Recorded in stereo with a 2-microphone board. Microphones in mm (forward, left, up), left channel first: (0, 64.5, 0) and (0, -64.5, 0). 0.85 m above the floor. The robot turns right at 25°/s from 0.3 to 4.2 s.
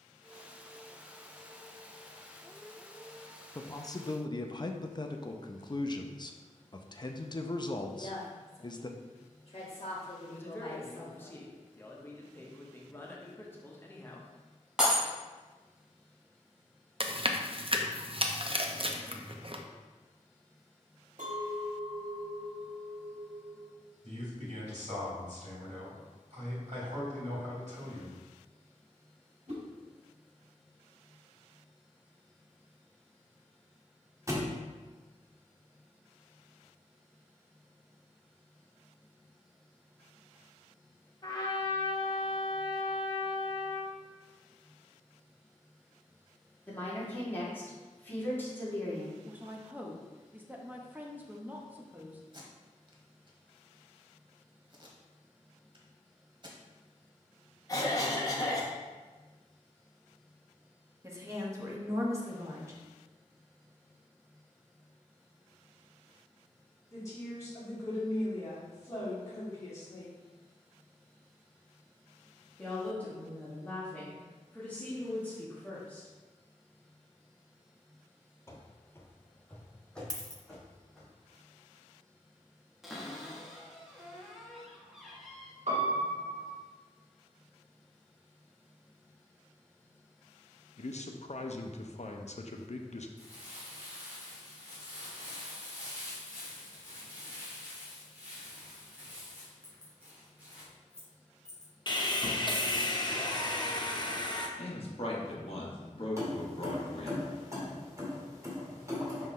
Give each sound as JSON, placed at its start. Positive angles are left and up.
{"t": 3.5, "sound": "a man speaking", "side_deg": 25, "distance_m": 0.5}
{"t": 7.9, "sound": "a woman speaking", "side_deg": 45, "distance_m": 1.3}
{"t": 10.3, "sound": "a man speaking", "side_deg": 15, "distance_m": 1.0}
{"t": 14.8, "sound": "breaking glass", "side_deg": -5, "distance_m": 2.5}
{"t": 17.0, "sound": "chewing", "side_deg": -45, "distance_m": 0.6}
{"t": 21.2, "sound": "a clink", "side_deg": -65, "distance_m": 1.7}
{"t": 24.0, "sound": "a man speaking", "side_deg": -60, "distance_m": 3.0}
{"t": 29.5, "sound": "a whoosh", "side_deg": -60, "distance_m": 2.5}
{"t": 34.3, "sound": "a thud", "side_deg": -25, "distance_m": 1.0}
{"t": 41.2, "sound": "a trumpet", "side_deg": 30, "distance_m": 1.3}
{"t": 46.7, "sound": "a woman speaking", "side_deg": 15, "distance_m": 2.5}
{"t": 49.2, "sound": "a woman speaking", "side_deg": -15, "distance_m": 0.9}
{"t": 52.3, "sound": "tape being pulled", "side_deg": -40, "distance_m": 1.2}
{"t": 57.7, "sound": "a cough", "side_deg": 25, "distance_m": 1.2}
{"t": 61.0, "sound": "a woman speaking", "side_deg": -20, "distance_m": 1.2}
{"t": 66.9, "sound": "a woman speaking", "side_deg": 25, "distance_m": 1.6}
{"t": 72.6, "sound": "a woman speaking", "side_deg": 10, "distance_m": 1.7}
{"t": 78.5, "sound": "running footsteps", "side_deg": 20, "distance_m": 1.0}
{"t": 80.1, "sound": "a dropped coin", "side_deg": -30, "distance_m": 0.7}
{"t": 82.8, "sound": "a cupboard door", "side_deg": 0, "distance_m": 1.2}
{"t": 85.7, "sound": "a piano", "side_deg": -60, "distance_m": 2.0}
{"t": 90.8, "sound": "a man speaking", "side_deg": 60, "distance_m": 0.6}
{"t": 93.2, "sound": "crumpling", "side_deg": -15, "distance_m": 3.0}
{"t": 99.6, "sound": "keys jangling", "side_deg": 5, "distance_m": 2.5}
{"t": 101.9, "sound": "sawing", "side_deg": 35, "distance_m": 0.8}
{"t": 104.6, "sound": "a man speaking", "side_deg": 50, "distance_m": 1.5}
{"t": 106.2, "sound": "keys jangling", "side_deg": -25, "distance_m": 1.9}